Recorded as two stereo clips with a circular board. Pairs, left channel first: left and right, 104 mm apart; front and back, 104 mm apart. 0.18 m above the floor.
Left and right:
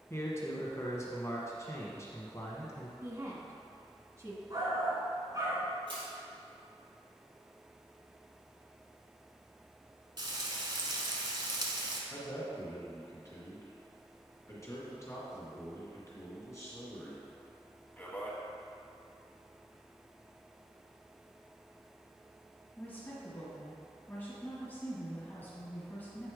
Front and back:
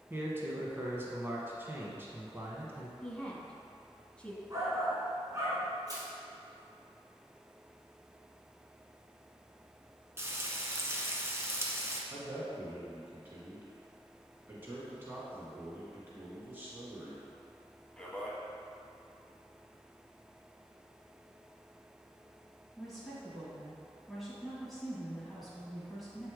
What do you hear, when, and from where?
0.1 s a man speaking: 130° left, 1.1 m
3.0 s a woman speaking: 70° right, 1.1 m
4.5 s a shout: 130° right, 1.9 m
5.9 s crushing: 130° right, 2 m
10.2 s frying: 120° right, 1.0 m
12.1 s a man speaking: 125° left, 2.0 m
18.0 s a man speaking: 60° left, 1.2 m
22.8 s a woman speaking: 90° left, 1.5 m